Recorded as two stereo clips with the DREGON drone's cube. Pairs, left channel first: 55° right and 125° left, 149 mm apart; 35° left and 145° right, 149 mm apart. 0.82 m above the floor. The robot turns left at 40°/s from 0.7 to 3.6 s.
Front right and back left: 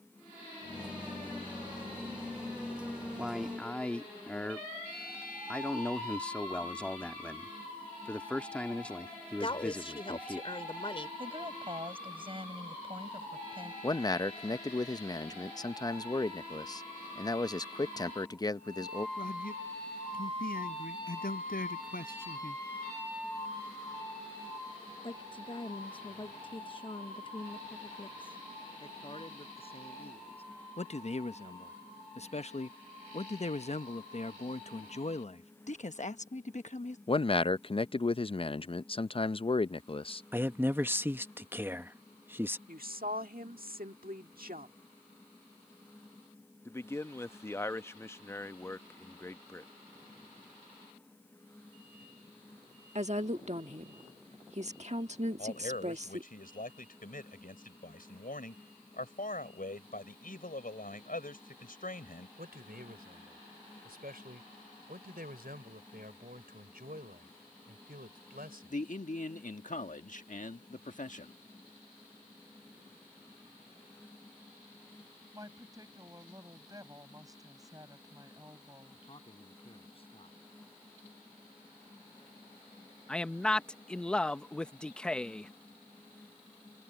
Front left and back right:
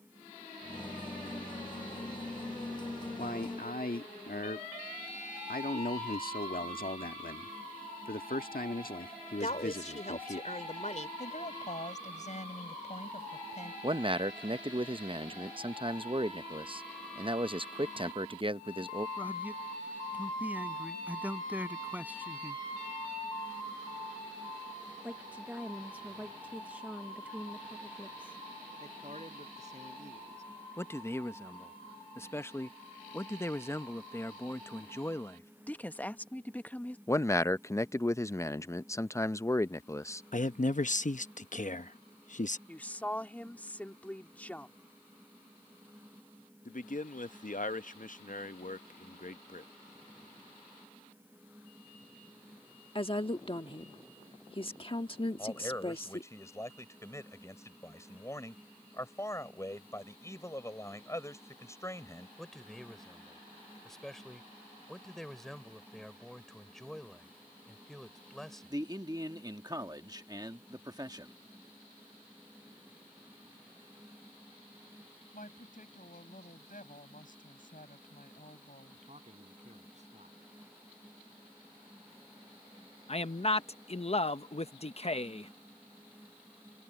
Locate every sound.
3.2 s a man speaking: 45° left; by 10.4 s 25° left
9.4 s a woman speaking: 5° right
11.2 s a woman speaking: 70° left
13.8 s a man speaking: 110° right
19.2 s a man speaking: 65° right
25.0 s a woman speaking: 75° right
28.8 s a man speaking: 105° right
30.8 s a man speaking: 35° right
35.7 s a woman speaking: 40° right
37.1 s a man speaking: 25° right
40.3 s a man speaking: 50° left
42.7 s a woman speaking: 115° left
46.6 s a man speaking: 15° left
53.0 s a woman speaking: 85° left
55.4 s a man speaking: 35° right
62.4 s a man speaking: 120° left
68.7 s a man speaking: 85° right
75.3 s a woman speaking: 60° left
78.9 s a man speaking: 105° right
83.1 s a man speaking: 25° left